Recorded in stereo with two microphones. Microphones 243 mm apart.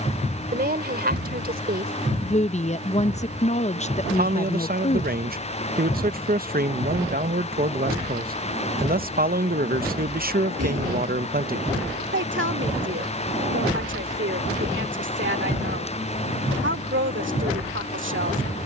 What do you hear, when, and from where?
0.5 s a woman speaking: 40° right (ahead or behind)
2.2 s a woman speaking: 30° left (ahead or behind)
4.1 s a man speaking: 35° right (ahead or behind)
10.6 s knocking: 85° right
12.1 s a woman speaking: 55° right (ahead or behind)